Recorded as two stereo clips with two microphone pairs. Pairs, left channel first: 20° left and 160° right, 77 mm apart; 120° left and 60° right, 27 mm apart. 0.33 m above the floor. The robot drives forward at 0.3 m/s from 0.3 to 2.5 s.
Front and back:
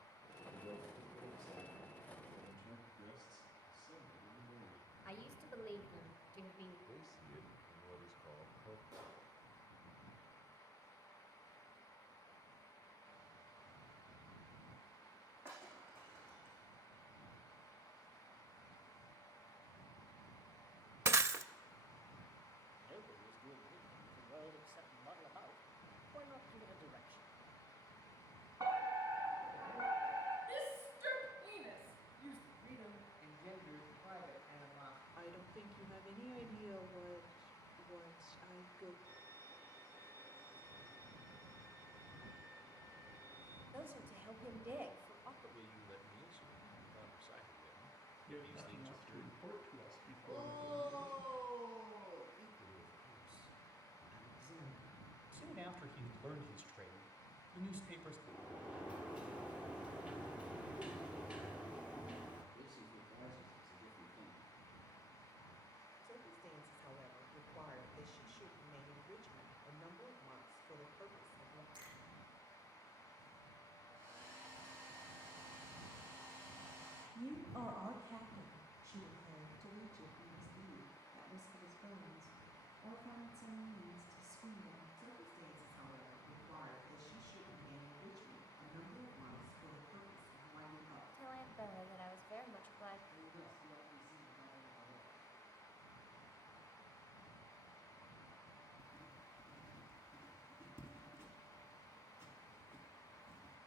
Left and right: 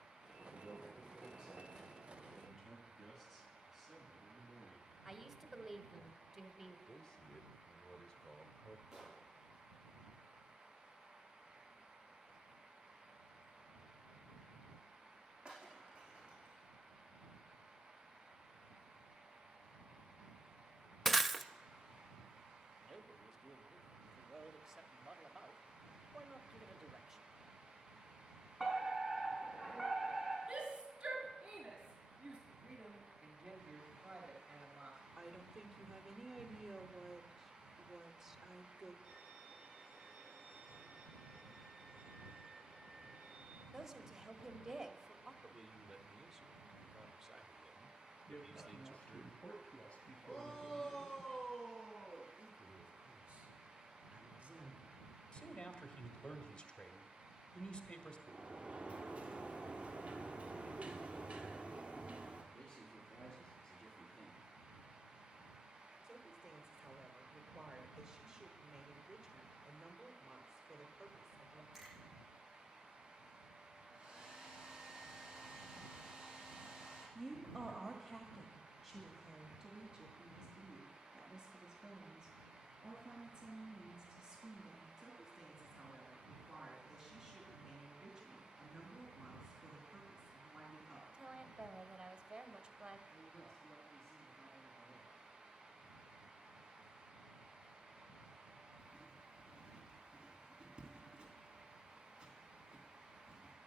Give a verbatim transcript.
I used to believe them to have been... They see it in what is called hope. Nobody is doing anything in the world except muddle about. Why not give it a direction? Mister Penis! Use freedom engenders private animosity. I don't think you have any idea what what I go. Those are to help him dig. Will you let me use them on the side of them? These things are to report to us before. Oh! Soon after he learned his trade, the newspapers. Circumstances, however, required that she should remain in Richmond a number of months for the purpose of life. You are our captain, she declared to Richard in his view, that was for his friends, or found some means to swing them. Circumstances, however, required that she should remain in Richmond a number of months for the purpose of winding up. Tell Aunt Bella that I was very much obliged. Oh, yes, we always see the matter in our work.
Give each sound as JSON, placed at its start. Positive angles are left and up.
{"t": 0.4, "sound": "a man speaking", "azimuth_deg": -120, "distance_m": 10.0}
{"t": 2.9, "sound": "a man speaking", "azimuth_deg": -145, "distance_m": 5.0}
{"t": 5.0, "sound": "a woman speaking", "azimuth_deg": -10, "distance_m": 1.0}
{"t": 6.9, "sound": "a man speaking", "azimuth_deg": 105, "distance_m": 0.9}
{"t": 8.9, "sound": "an explosion", "azimuth_deg": -125, "distance_m": 9.5}
{"t": 15.4, "sound": "breaking glass", "azimuth_deg": -100, "distance_m": 7.5}
{"t": 21.1, "sound": "breaking glass", "azimuth_deg": -150, "distance_m": 0.6}
{"t": 22.8, "sound": "a man speaking", "azimuth_deg": -115, "distance_m": 1.1}
{"t": 28.6, "sound": "a fire alarm", "azimuth_deg": -135, "distance_m": 6.0}
{"t": 30.5, "sound": "a shout", "azimuth_deg": -100, "distance_m": 5.0}
{"t": 32.6, "sound": "a man speaking", "azimuth_deg": -100, "distance_m": 1.8}
{"t": 35.2, "sound": "a woman speaking", "azimuth_deg": -100, "distance_m": 1.1}
{"t": 39.0, "sound": "a violin", "azimuth_deg": -115, "distance_m": 9.0}
{"t": 43.7, "sound": "a woman speaking", "azimuth_deg": -115, "distance_m": 1.5}
{"t": 45.4, "sound": "a man speaking", "azimuth_deg": -105, "distance_m": 1.0}
{"t": 48.3, "sound": "a man speaking", "azimuth_deg": 115, "distance_m": 2.5}
{"t": 50.2, "sound": "a shout", "azimuth_deg": -160, "distance_m": 9.0}
{"t": 52.4, "sound": "a man speaking", "azimuth_deg": -85, "distance_m": 2.5}
{"t": 55.3, "sound": "a man speaking", "azimuth_deg": 135, "distance_m": 1.7}
{"t": 58.3, "sound": "a sliding door", "azimuth_deg": -85, "distance_m": 1.8}
{"t": 62.5, "sound": "a man speaking", "azimuth_deg": -175, "distance_m": 7.5}
{"t": 66.0, "sound": "a woman speaking", "azimuth_deg": -80, "distance_m": 1.3}
{"t": 71.7, "sound": "a finger snap", "azimuth_deg": -140, "distance_m": 9.0}
{"t": 73.9, "sound": "a hair dryer", "azimuth_deg": -110, "distance_m": 8.0}
{"t": 77.2, "sound": "a woman speaking", "azimuth_deg": -145, "distance_m": 1.9}
{"t": 79.6, "sound": "a woman speaking", "azimuth_deg": -120, "distance_m": 5.5}
{"t": 85.0, "sound": "a woman speaking", "azimuth_deg": -125, "distance_m": 4.5}
{"t": 91.1, "sound": "a woman speaking", "azimuth_deg": -40, "distance_m": 1.1}
{"t": 93.1, "sound": "a man speaking", "azimuth_deg": -165, "distance_m": 4.0}
{"t": 98.8, "sound": "writing", "azimuth_deg": -105, "distance_m": 3.0}